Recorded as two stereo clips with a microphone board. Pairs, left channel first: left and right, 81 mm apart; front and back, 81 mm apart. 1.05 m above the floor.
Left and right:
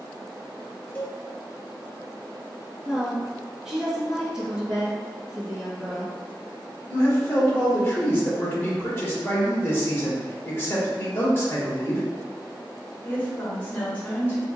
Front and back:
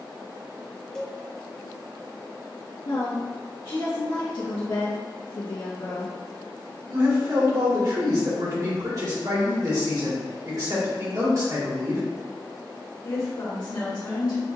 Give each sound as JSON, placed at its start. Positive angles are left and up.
{"t": 0.9, "sound": "a cowbell", "azimuth_deg": 70, "distance_m": 0.8}
{"t": 2.9, "sound": "a woman speaking", "azimuth_deg": -10, "distance_m": 1.4}
{"t": 6.9, "sound": "a man speaking", "azimuth_deg": 150, "distance_m": 1.9}
{"t": 13.1, "sound": "a woman speaking", "azimuth_deg": 20, "distance_m": 1.9}